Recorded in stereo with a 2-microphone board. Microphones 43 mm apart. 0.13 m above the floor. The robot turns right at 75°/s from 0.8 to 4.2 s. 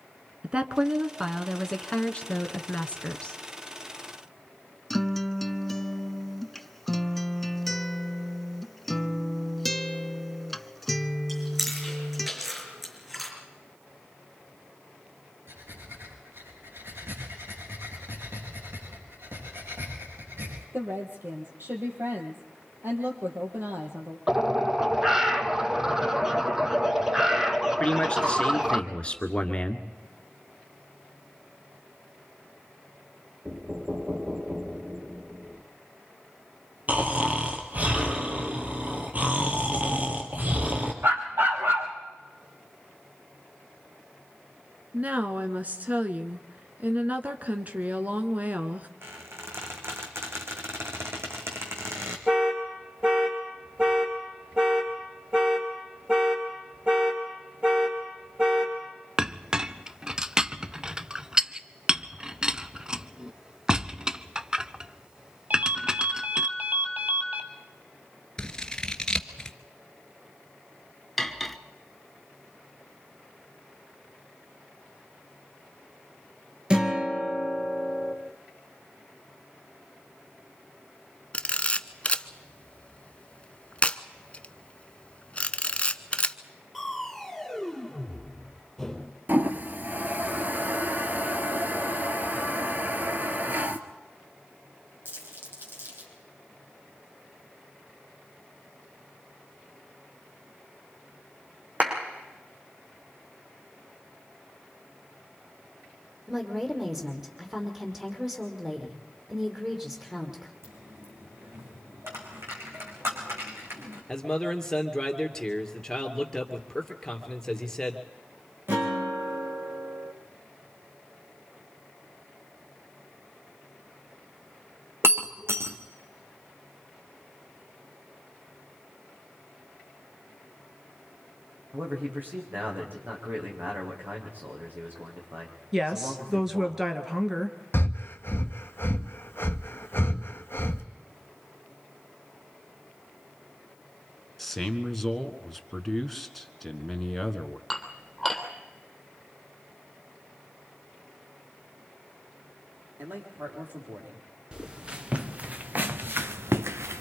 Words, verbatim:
At that point in the file, there was a carriage note of Maskers. The Redskins should be friends and look with open eyes on the... Pretty much the same thing, whispered one man. Now I must tell you, in another country a long way off, To my great amazement, I found the cantankerous old lady and the egregious Count. As mother and son dried their tears, the child looked up with perfect confidence as he said, However, he perceived now that it did not greatly matter what kind of soldiers he was going to fight. Yes, so those who have died of hunger. Same result was produced in many other ways. And my part were for boarding.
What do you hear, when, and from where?
0.4 s a woman speaking: 45° right, 1.5 m; by 3.3 s 145° left, 1.5 m
4.9 s a guitar: 5° left (ahead or behind), 0.6 m
11.3 s chewing: 5° right (ahead or behind), 6 m
15.5 s breathing: 75° right (ahead or behind), 10 m
20.7 s a woman speaking: 55° right (ahead or behind), 4.5 m
24.3 s a bird: 10° right (ahead or behind), 1.3 m
27.8 s a man speaking: 25° left (ahead or behind), 1.9 m
33.5 s knocking: 25° right (ahead or behind), 3.5 m
36.9 s snoring: 40° right (ahead or behind), 2.5 m
41.0 s a dog barking: 65° right (ahead or behind), 5 m
44.9 s a woman speaking: 40° right (ahead or behind), 1.4 m
49.0 s a squeak: 75° right (ahead or behind), 3.5 m
52.3 s an alarm: 25° right (ahead or behind), 5.5 m
59.2 s a clink: 20° right (ahead or behind), 0.6 m
65.5 s a ringtone: 45° right (ahead or behind), 1.9 m
68.4 s scissors: 15° left (ahead or behind), 1.5 m
71.2 s cutlery clinking: centre (ahead or behind), 1.2 m
76.7 s a guitar: 20° right (ahead or behind), 3 m
81.3 s a camera shutter: 30° left (ahead or behind), 0.9 m
86.7 s crushing: centre (ahead or behind), 3.5 m
89.3 s a toilet flushing: 50° right (ahead or behind), 1.2 m
95.0 s crumpling: 65° right (ahead or behind), 5.5 m
101.8 s a clap: 45° right (ahead or behind), 6.5 m
106.3 s a woman speaking: 10° right (ahead or behind), 5 m
110.6 s a dropped coin: 80° right, 5.5 m
114.1 s a man speaking: 15° left (ahead or behind), 2.5 m
118.7 s a guitar: 70° right (ahead or behind), 5 m
125.0 s breaking glass: 75° right (ahead or behind), 2.5 m
131.7 s a man speaking: 55° right (ahead or behind), 6 m
135.7 s a woman speaking: 10° right (ahead or behind), 2 m
137.7 s breathing: 65° left (ahead or behind), 1.2 m
144.4 s a man speaking: 5° left (ahead or behind), 1.6 m
147.7 s dishes clattering: centre (ahead or behind), 3.5 m
153.0 s a man speaking: 55° right (ahead or behind), 6 m
154.5 s footsteps: 25° right (ahead or behind), 2 m; by 157.0 s 90° right, 1.2 m